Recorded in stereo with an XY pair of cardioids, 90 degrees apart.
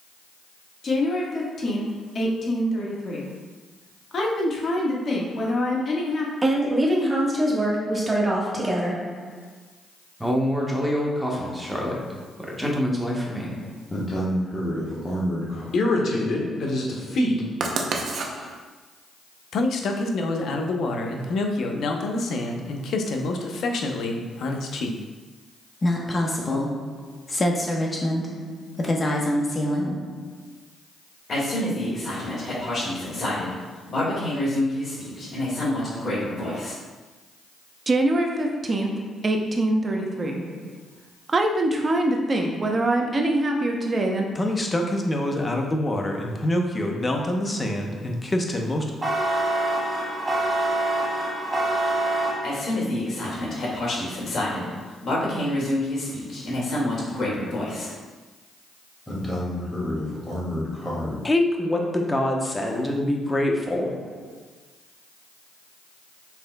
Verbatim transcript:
January fifteenth, eighteen thirty-three. I have been trying to think whether I have any hap- And leaving Hans to his work, we started off together. No more jolly old coffins, Charlotte, but a gentleman's life for me. An unheard of armored car. Irritated at his defeat. Tony stuck his nose out of the water, and Pinocchio knelt on the sand and kissed him most affectionately on his cheek. Not possible, said Sir Richmond, with his eyes on the ceiling. As soon as the excitement had partially subsided, Barbicane resumed his speech in a somewhat graver voice. January fifteenth, eighteen thirty-three. I have been trying to think whether I am any happier today than... Tony stuck his nose out of the water, and Pinocchio knelt on the sand and kissed him most... As soon as the excitement had partially subsided, Barbicane resumed his speech in a somewhat graver voice. An unheard of armored car. Take what the gods send and be grateful.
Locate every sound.
0.8 s a woman speaking: 45° left, 1.4 m
6.4 s a woman speaking: 20° right, 1.4 m
10.2 s a man speaking: 5° right, 1.2 m
13.9 s a man speaking: 25° left, 1.0 m
15.7 s a man speaking: 60° left, 1.3 m
17.6 s writing: 60° right, 0.6 m
19.5 s a man speaking: 65° left, 0.7 m
25.8 s a woman speaking: 25° left, 1.0 m
31.3 s a man speaking: 40° left, 1.8 m
37.9 s a woman speaking: 35° right, 0.7 m
44.4 s a man speaking: 20° left, 0.7 m
49.0 s a buzzer: 30° right, 1.2 m
52.4 s a man speaking: 50° left, 2 m
59.1 s a man speaking: 15° left, 2 m
61.2 s a woman speaking: 15° left, 0.8 m